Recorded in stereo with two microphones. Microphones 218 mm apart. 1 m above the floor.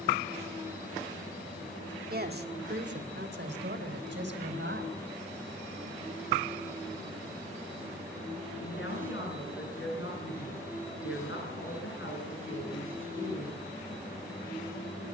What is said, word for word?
Yes, freezing. Outside store that just went by. Now we know that we are not, we are not all the houses being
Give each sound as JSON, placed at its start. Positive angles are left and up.
{"t": 2.1, "sound": "a woman speaking", "side_deg": -45, "distance_m": 1.9}
{"t": 8.6, "sound": "a woman speaking", "side_deg": 75, "distance_m": 10.0}